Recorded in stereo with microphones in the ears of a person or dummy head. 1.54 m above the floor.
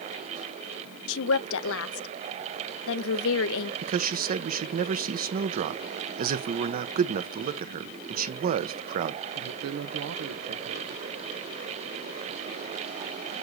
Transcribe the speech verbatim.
She wept at last, then grew very angry. Because she said we should never see Snowdrop, as if we were not good enough to look at her, and she was the proud.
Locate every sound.
1.1 s a woman speaking: 75° left (ahead or behind), 0.7 m
3.8 s a man speaking: 40° right (ahead or behind), 1.0 m
9.3 s a woman speaking: 85° right, 1.5 m